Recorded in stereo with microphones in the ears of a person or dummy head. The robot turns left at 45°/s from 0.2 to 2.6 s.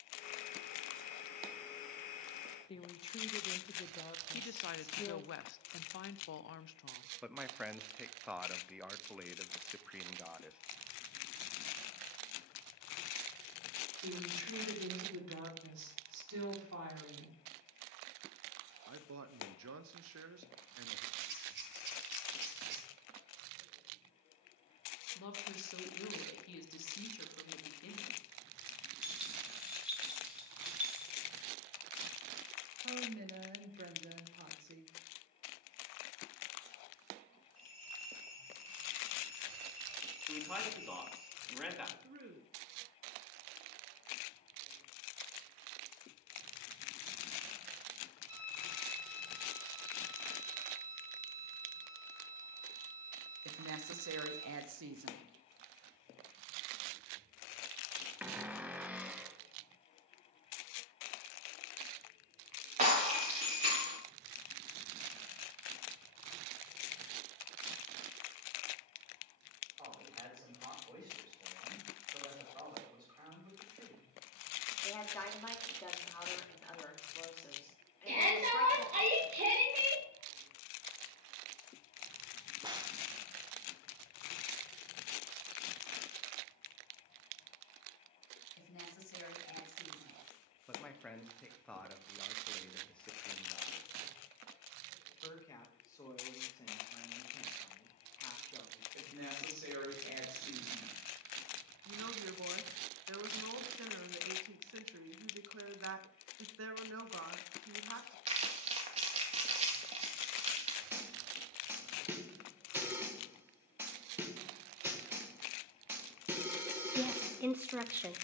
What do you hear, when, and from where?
2.7 s a woman speaking: 30° left (ahead or behind), 0.8 m
4.3 s a woman speaking: 60° left (ahead or behind), 0.6 m
7.2 s a man speaking: centre (ahead or behind), 0.5 m
14.0 s a woman speaking: 75° right (ahead or behind), 4 m
18.9 s a man speaking: 70° right (ahead or behind), 0.7 m
21.2 s a rattle: 60° right (ahead or behind), 8 m
25.1 s a woman speaking: 85° left, 2.5 m
29.0 s keys jangling: centre (ahead or behind), 2.5 m
32.8 s a woman speaking: 45° right (ahead or behind), 1.6 m
37.5 s a bell: 25° right (ahead or behind), 7.5 m
40.3 s a man speaking: centre (ahead or behind), 3 m
42.0 s a woman speaking: 50° right (ahead or behind), 1.5 m
48.3 s a violin: 15° right (ahead or behind), 2.5 m
53.5 s a woman speaking: 75° right (ahead or behind), 0.9 m
58.2 s a cupboard door: 5° right (ahead or behind), 0.8 m
62.8 s breaking glass: 40° right (ahead or behind), 6 m
69.8 s a man speaking: 20° right (ahead or behind), 7 m
74.8 s a woman speaking: 10° left (ahead or behind), 3 m
78.1 s a shout: 40° right (ahead or behind), 2.5 m
82.6 s a crack: 20° right (ahead or behind), 1.2 m
88.6 s a woman speaking: 75° left (ahead or behind), 3.5 m
90.7 s a man speaking: 10° left (ahead or behind), 1.2 m
95.1 s a man speaking: 20° left (ahead or behind), 2.5 m
98.9 s a woman speaking: 65° right (ahead or behind), 5.5 m
101.8 s a woman speaking: 70° right (ahead or behind), 1.5 m
108.3 s crumpling: 30° right (ahead or behind), 1.7 m
110.9 s a snare drum: 10° right (ahead or behind), 1.5 m
117.0 s a woman speaking: 5° right (ahead or behind), 0.8 m